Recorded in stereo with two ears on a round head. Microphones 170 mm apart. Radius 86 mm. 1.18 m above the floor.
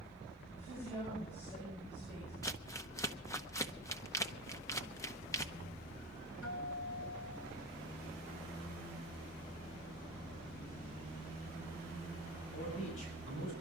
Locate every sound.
0.5 s a woman speaking: 35° left (ahead or behind), 10 m
2.4 s crumpling: 15° left (ahead or behind), 0.8 m
6.4 s a guitar: 80° left, 7.5 m
12.5 s a man speaking: 70° left (ahead or behind), 6 m